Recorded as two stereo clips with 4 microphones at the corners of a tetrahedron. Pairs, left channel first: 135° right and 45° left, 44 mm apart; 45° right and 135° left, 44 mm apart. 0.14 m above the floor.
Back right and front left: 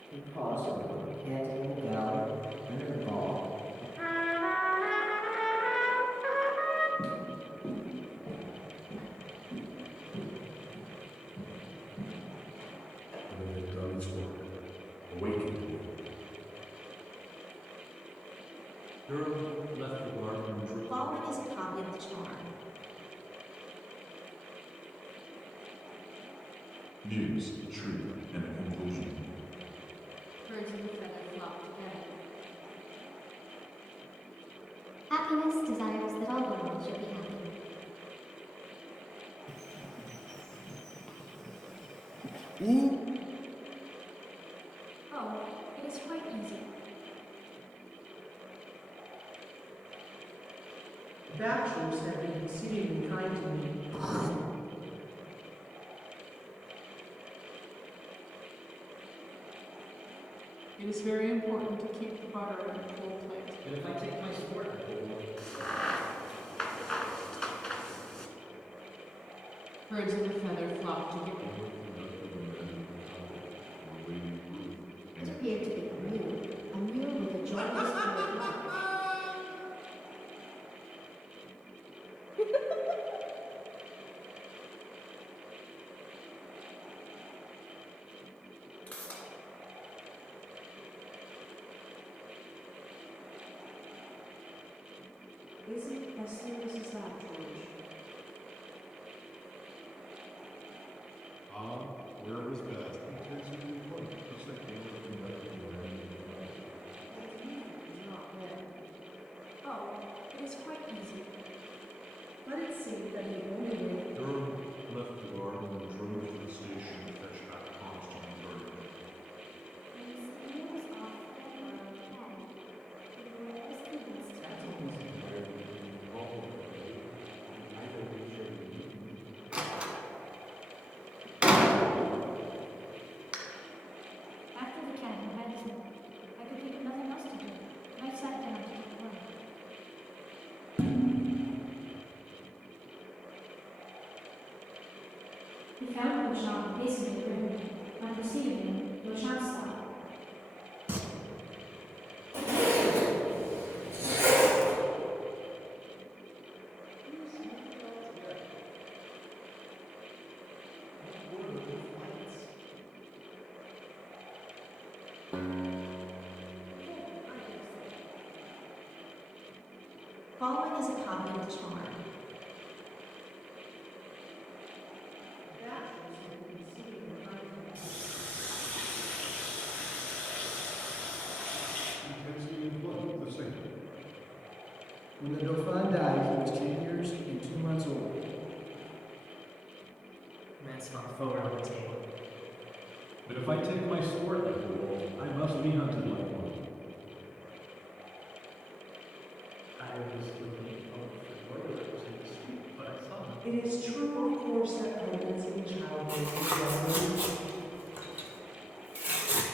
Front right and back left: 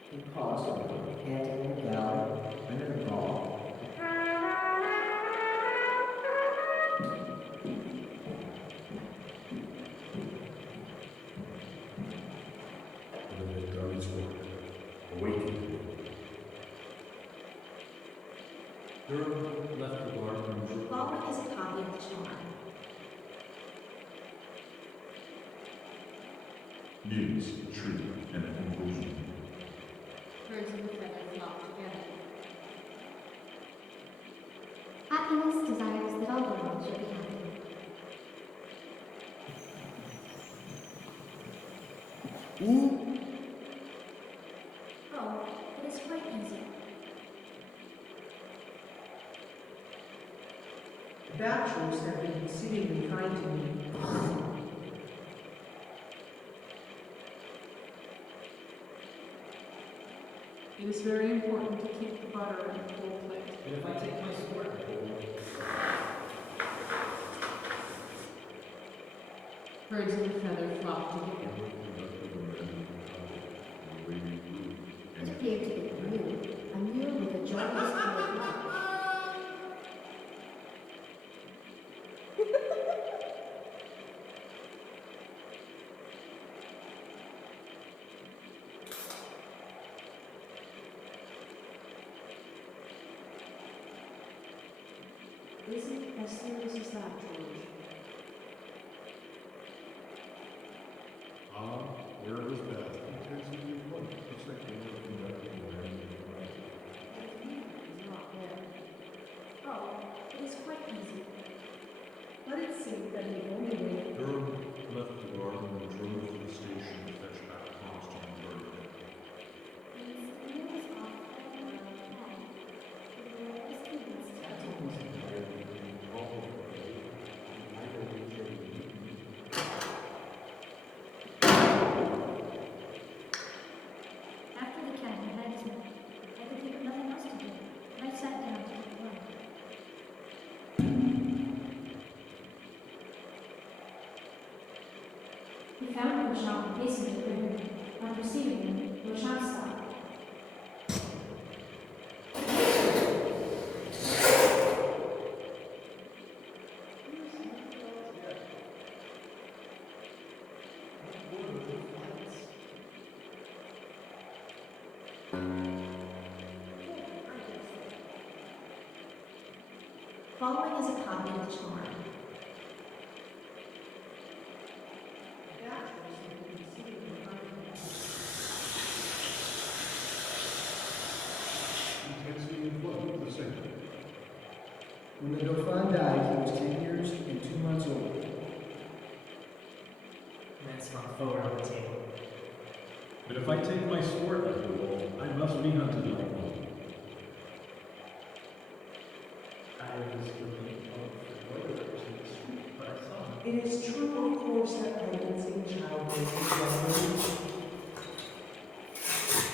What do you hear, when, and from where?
0.1 s a man speaking: 55° left, 3 m; by 3.9 s 150° right, 1.4 m
4.0 s a trumpet: 45° right, 0.6 m
7.0 s footsteps: 150° left, 3 m; by 13.2 s 145° left, 6.5 m
13.3 s a man speaking: straight behind, 2 m
19.1 s a man speaking: 105° left, 2.0 m
20.9 s a woman speaking: 30° right, 1.4 m
27.0 s a man speaking: 40° right, 1.3 m
30.5 s a woman speaking: 175° right, 1.7 m
35.1 s a woman speaking: 160° left, 1.4 m
39.5 s a bird: 55° right, 0.7 m
45.1 s a woman speaking: 105° left, 1.4 m
51.3 s a woman speaking: 10° right, 1.9 m
53.9 s writing: 30° right, 0.8 m
60.8 s a woman speaking: 155° left, 1.2 m
63.6 s a man speaking: 115° left, 2.5 m
65.4 s a crack: 155° left, 0.8 m
69.9 s a woman speaking: 75° right, 1.6 m
71.4 s a man speaking: 70° right, 1.1 m
75.2 s a woman speaking: 110° left, 2 m
77.5 s laughter: 70° right, 1.6 m
82.4 s a giggle: 75° right, 0.9 m
88.9 s a pop: 100° right, 2 m
95.7 s a woman speaking: 85° left, 1.4 m
101.5 s a man speaking: 90° right, 1.1 m
103.1 s a man speaking: 75° left, 1.7 m
104.7 s a man speaking: 15° left, 1.3 m
107.1 s a woman speaking: 75° left, 2 m
109.6 s a woman speaking: 80° right, 1.4 m
112.5 s a woman speaking: 25° left, 2 m
114.2 s a man speaking: 70° left, 1.6 m
119.9 s a woman speaking: 170° left, 1.7 m
124.4 s a man speaking: 65° left, 2.5 m
129.5 s a door slam: 10° left, 0.9 m
134.6 s a woman speaking: 90° left, 1.3 m
140.8 s dishes clattering: 40° left, 1.5 m
145.8 s a woman speaking: 90° left, 2.5 m
150.9 s singing: 60° left, 0.8 m
152.3 s a zipper: 25° left, 3 m
157.1 s a woman speaking: 45° right, 2.0 m
161.0 s a man speaking: 60° left, 2.5 m
165.3 s a guitar: 10° right, 1.0 m
166.8 s a woman speaking: 170° right, 1.8 m
170.4 s a woman speaking: 20° right, 1.9 m
175.5 s a woman speaking: 70° left, 3 m
177.8 s a running tap: 170° left, 2.5 m
182.0 s a man speaking: 165° right, 2.5 m
185.2 s a man speaking: 35° right, 1.6 m
190.6 s a man speaking: 145° left, 2 m
193.3 s a man speaking: 15° left, 1.4 m
199.8 s a man speaking: 10° right, 2 m
203.4 s a woman speaking: 10° right, 2 m
206.1 s tearing paper: 5° right, 1.1 m